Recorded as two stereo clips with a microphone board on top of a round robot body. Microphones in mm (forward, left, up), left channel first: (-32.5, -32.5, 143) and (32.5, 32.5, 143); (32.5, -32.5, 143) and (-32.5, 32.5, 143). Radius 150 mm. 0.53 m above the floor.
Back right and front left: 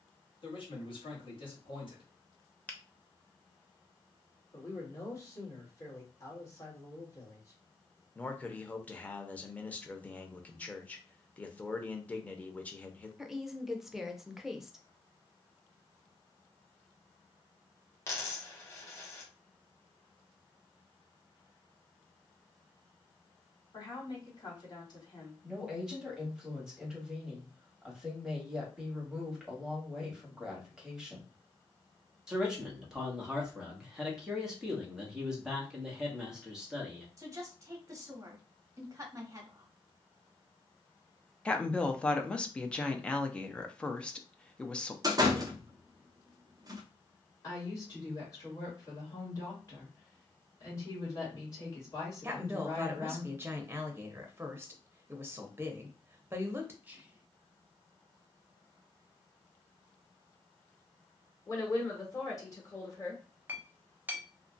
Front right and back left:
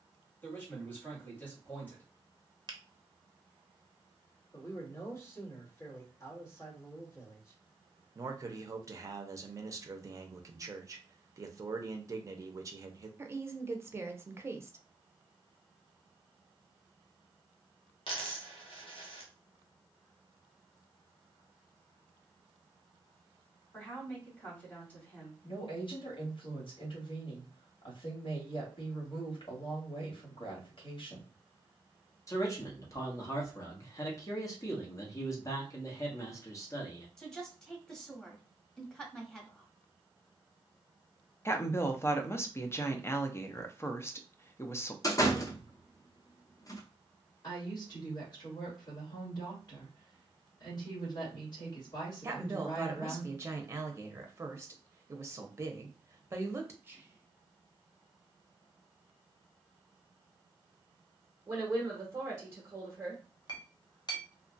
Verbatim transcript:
The Richmond was frankly disappointed. But we were no sooner fairly out of sight of the little village. Nor could he hope to have, as a minister of the Anglican Church, the authority and dignity which he had hit. Her ease and good spirits increased. For how make a confidant of him? No agent or influence intervening, a thing may yet be removed a long way from gratification. Sir Richmond, upon the hearthrug, had a curious feeling that he was back in the headmaster's study. So just take the sword and cut my head off. Captain Bill thought it must be a giant alligator at first. It was so... I used to do extra work for the home doctor, and he would let me take his bicycle. Captain Bill thought it around. Must be a giant alligator at first. It was so big, but he looked... When a whim of authority took hold of her,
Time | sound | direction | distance
0.4 | a man speaking | 115° right | 1.9 m
2.7 | a finger snap | 155° left | 0.8 m
4.5 | a man speaking | 95° right | 1.9 m
8.2 | a man speaking | 160° left | 0.8 m
13.2 | a woman speaking | 125° left | 0.7 m
18.1 | a dropped coin | 70° right | 0.7 m
23.7 | a woman speaking | 115° right | 2 m
25.4 | a woman speaking | 40° right | 1.5 m
32.3 | a man speaking | 35° right | 1.1 m
37.2 | a woman speaking | 35° left | 1.3 m
41.5 | a woman speaking | 70° right | 0.7 m
45.0 | a door slam | straight ahead | 0.8 m
47.4 | a woman speaking | 85° right | 2.0 m
52.2 | a woman speaking | 95° left | 0.7 m
56.8 | whispering | 95° left | 1.1 m
61.5 | a woman speaking | 170° right | 1.2 m
63.5 | a clink | 20° right | 1.0 m